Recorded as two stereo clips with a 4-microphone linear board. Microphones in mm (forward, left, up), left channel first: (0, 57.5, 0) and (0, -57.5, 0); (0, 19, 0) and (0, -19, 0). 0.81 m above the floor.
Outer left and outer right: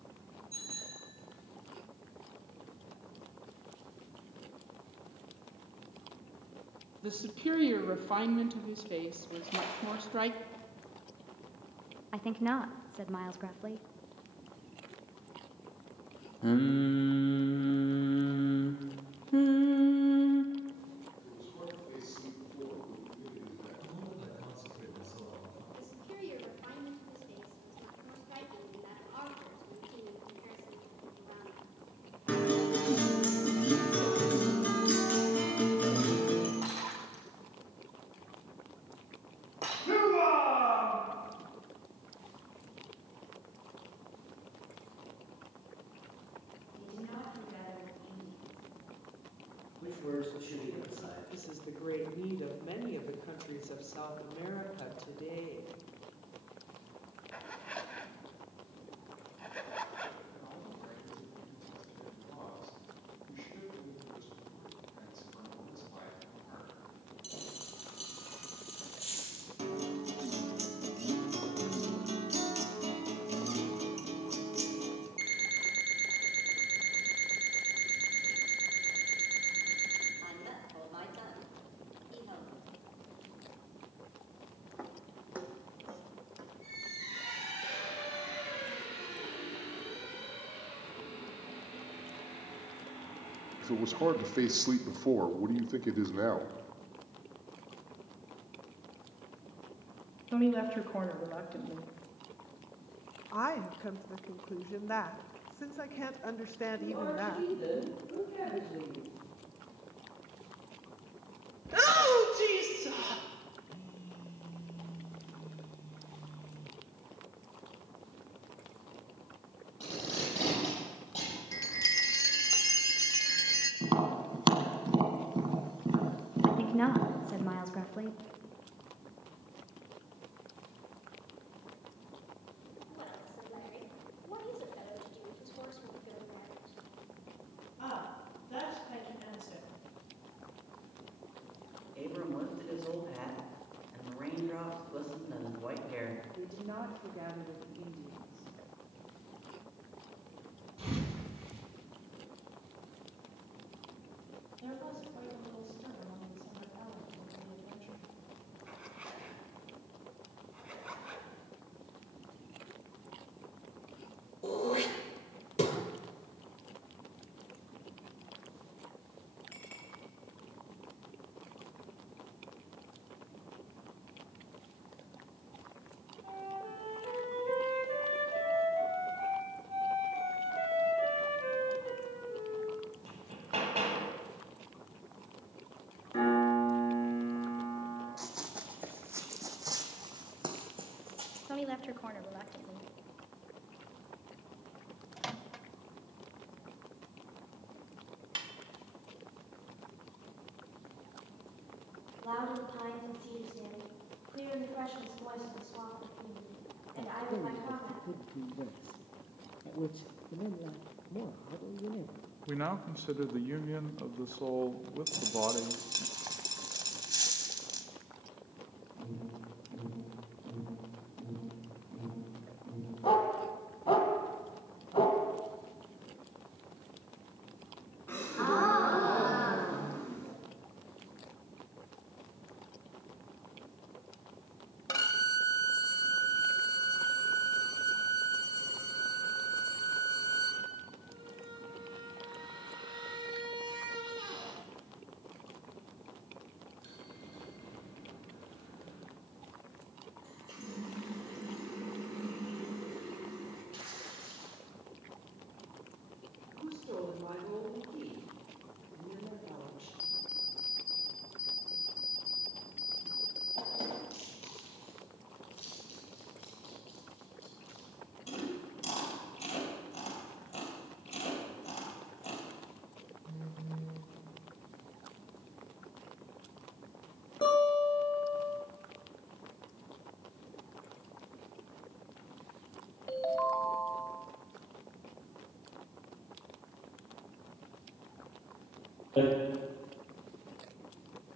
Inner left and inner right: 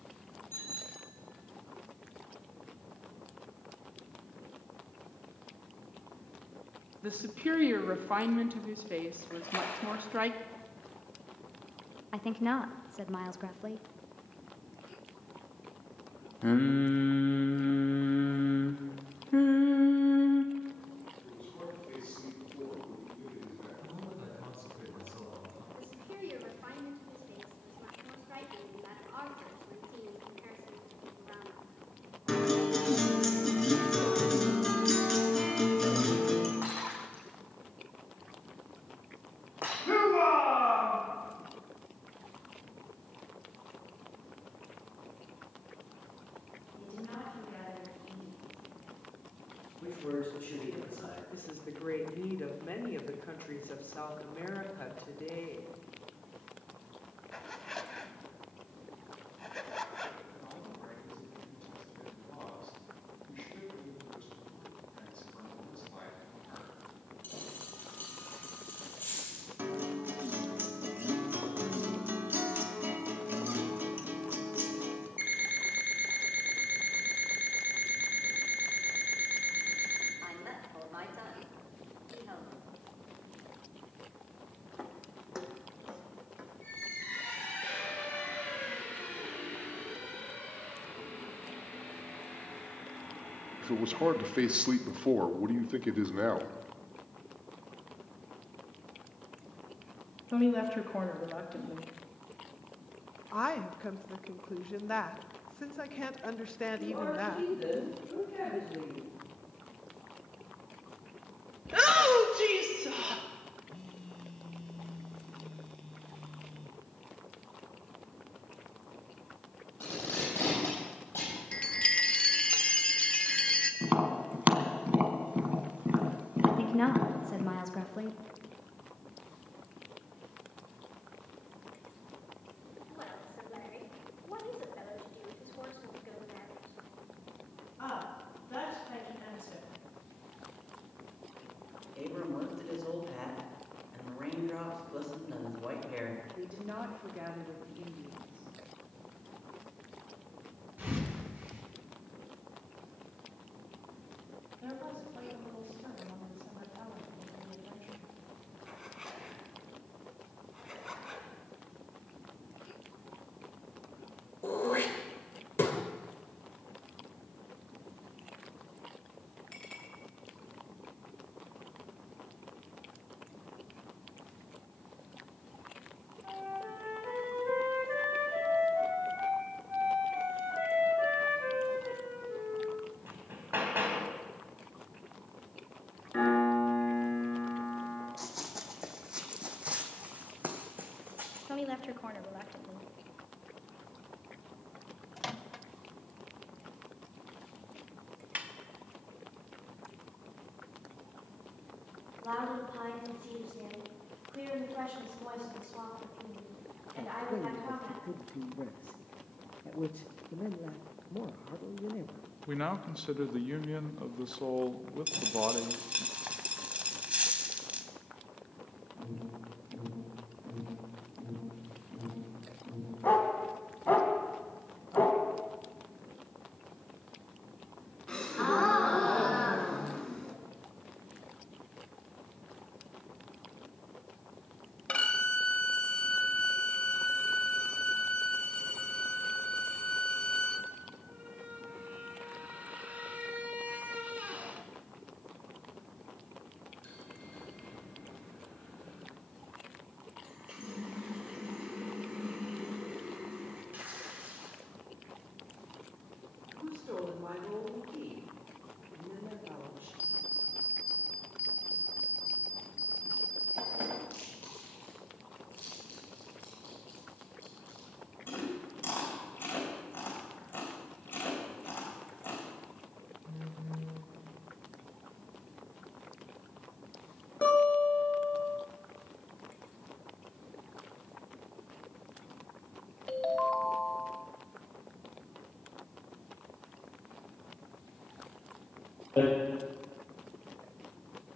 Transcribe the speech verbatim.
The superior refinement of his face was much more striking. I think not, said Miles gruffly. Mm. Mm. Should we emphasize? This is the great need of many of the countries of South America today. If it was hard to face sleep before, what do you think it is now? Tommy left her corner reluctantly. I have come to the conclusion that, since I can't understand even that... Oh, Jesus! Not, said Miles gruffly. Well, said Larry, what is a fellow to do if his horse won't go without it? Ah, that I can answer. Abram lifted his old hat, and the raindrops glistened on his white hair. They did not forget with the Indians. There was quite a little stir among the summer fellows over the adventure. Tony left her corner reluctantly. Loud in the pines and cedars dim, clear in the freshness moist of the swamp perfume, and I with my comrade. Two breaths, at which the men laughed more heartily than ever. We now consider the union of the soul with the body. Stolen my golden key. Even a vouch.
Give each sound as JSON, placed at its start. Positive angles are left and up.
{"t": 0.5, "sound": "a bicycle bell", "side_deg": 85, "distance_m": 6.0}
{"t": 7.0, "sound": "a woman speaking", "side_deg": -50, "distance_m": 1.0}
{"t": 9.3, "sound": "a splash", "side_deg": 85, "distance_m": 2.0}
{"t": 12.1, "sound": "a woman speaking", "side_deg": -10, "distance_m": 0.6}
{"t": 16.4, "sound": "singing", "side_deg": 50, "distance_m": 1.0}
{"t": 21.1, "sound": "a man speaking", "side_deg": 35, "distance_m": 7.5}
{"t": 23.8, "sound": "a man speaking", "side_deg": -85, "distance_m": 7.0}
{"t": 25.8, "sound": "a woman speaking", "side_deg": -75, "distance_m": 2.0}
{"t": 32.3, "sound": "a guitar", "side_deg": 15, "distance_m": 3.0}
{"t": 36.6, "sound": "breaking glass", "side_deg": -75, "distance_m": 5.5}
{"t": 39.9, "sound": "a shout", "side_deg": 70, "distance_m": 9.5}
{"t": 46.8, "sound": "a woman speaking", "side_deg": 50, "distance_m": 8.0}
{"t": 49.8, "sound": "a man speaking", "side_deg": 50, "distance_m": 8.0}
{"t": 51.3, "sound": "a woman speaking", "side_deg": 60, "distance_m": 1.8}
{"t": 57.3, "sound": "a zipper", "side_deg": 10, "distance_m": 0.9}
{"t": 60.3, "sound": "a man speaking", "side_deg": 35, "distance_m": 6.5}
{"t": 67.2, "sound": "a dropped coin", "side_deg": 60, "distance_m": 4.0}
{"t": 69.6, "sound": "a guitar", "side_deg": -70, "distance_m": 1.2}
{"t": 75.2, "sound": "an alarm clock", "side_deg": -60, "distance_m": 2.0}
{"t": 80.2, "sound": "a woman speaking", "side_deg": -65, "distance_m": 2.5}
{"t": 84.8, "sound": "footsteps", "side_deg": 0, "distance_m": 1.8}
{"t": 86.6, "sound": "a squeak", "side_deg": 60, "distance_m": 9.0}
{"t": 93.6, "sound": "a man speaking", "side_deg": -35, "distance_m": 0.9}
{"t": 100.3, "sound": "a woman speaking", "side_deg": 10, "distance_m": 1.1}
{"t": 103.3, "sound": "a woman speaking", "side_deg": 25, "distance_m": 0.6}
{"t": 106.8, "sound": "a woman speaking", "side_deg": 55, "distance_m": 7.5}
{"t": 111.7, "sound": "a shout", "side_deg": -25, "distance_m": 1.1}
{"t": 113.7, "sound": "a phone buzzing", "side_deg": 20, "distance_m": 1.3}
{"t": 119.8, "sound": "tape being pulled", "side_deg": 75, "distance_m": 9.0}
{"t": 121.5, "sound": "a chime", "side_deg": 30, "distance_m": 1.0}
{"t": 123.8, "sound": "tapping", "side_deg": -50, "distance_m": 1.3}
{"t": 126.5, "sound": "a woman speaking", "side_deg": 10, "distance_m": 1.1}
{"t": 132.9, "sound": "a woman speaking", "side_deg": 60, "distance_m": 2.0}
{"t": 137.8, "sound": "a woman speaking", "side_deg": 70, "distance_m": 8.0}
{"t": 141.9, "sound": "a man speaking", "side_deg": -10, "distance_m": 4.5}
{"t": 146.4, "sound": "a woman speaking", "side_deg": -40, "distance_m": 1.3}
{"t": 150.8, "sound": "a thud", "side_deg": -60, "distance_m": 6.0}
{"t": 154.6, "sound": "a woman speaking", "side_deg": -60, "distance_m": 5.0}
{"t": 158.7, "sound": "a zipper", "side_deg": -10, "distance_m": 2.0}
{"t": 164.4, "sound": "throat clearing", "side_deg": 75, "distance_m": 1.8}
{"t": 169.5, "sound": "a clink", "side_deg": 15, "distance_m": 3.0}
{"t": 176.2, "sound": "a flute", "side_deg": -80, "distance_m": 3.0}
{"t": 183.1, "sound": "hammering", "side_deg": -75, "distance_m": 2.5}
{"t": 186.1, "sound": "a piano", "side_deg": 45, "distance_m": 9.5}
{"t": 188.2, "sound": "running footsteps", "side_deg": 0, "distance_m": 1.4}
{"t": 191.5, "sound": "a woman speaking", "side_deg": 0, "distance_m": 1.1}
{"t": 195.2, "sound": "a microwave", "side_deg": 0, "distance_m": 0.6}
{"t": 198.3, "sound": "a snare drum", "side_deg": -45, "distance_m": 1.0}
{"t": 202.2, "sound": "a woman speaking", "side_deg": -55, "distance_m": 5.0}
{"t": 207.0, "sound": "a man speaking", "side_deg": 50, "distance_m": 0.7}
{"t": 212.5, "sound": "a man speaking", "side_deg": -20, "distance_m": 0.7}
{"t": 215.1, "sound": "a dropped coin", "side_deg": -35, "distance_m": 1.1}
{"t": 219.0, "sound": "an alarm", "side_deg": -45, "distance_m": 6.5}
{"t": 223.0, "sound": "a dog barking", "side_deg": 55, "distance_m": 3.0}
{"t": 228.1, "sound": "a gasp", "side_deg": 15, "distance_m": 3.0}
{"t": 234.9, "sound": "a violin", "side_deg": 35, "distance_m": 1.3}
{"t": 241.1, "sound": "a squeak", "side_deg": -45, "distance_m": 1.4}
{"t": 246.8, "sound": "a bell", "side_deg": 35, "distance_m": 8.5}
{"t": 250.2, "sound": "a running tap", "side_deg": -35, "distance_m": 5.0}
{"t": 253.7, "sound": "tearing paper", "side_deg": -50, "distance_m": 2.5}
{"t": 256.5, "sound": "a woman speaking", "side_deg": -75, "distance_m": 3.0}
{"t": 260.0, "sound": "an alarm clock", "side_deg": -55, "distance_m": 2.5}
{"t": 264.1, "sound": "chewing", "side_deg": 60, "distance_m": 7.0}
{"t": 268.3, "sound": "chewing", "side_deg": 75, "distance_m": 3.5}
{"t": 273.2, "sound": "a phone buzzing", "side_deg": -75, "distance_m": 3.5}
{"t": 277.4, "sound": "a guitar", "side_deg": 45, "distance_m": 4.5}
{"t": 283.1, "sound": "a ringtone", "side_deg": 25, "distance_m": 1.0}
{"t": 289.2, "sound": "hammering", "side_deg": 55, "distance_m": 9.0}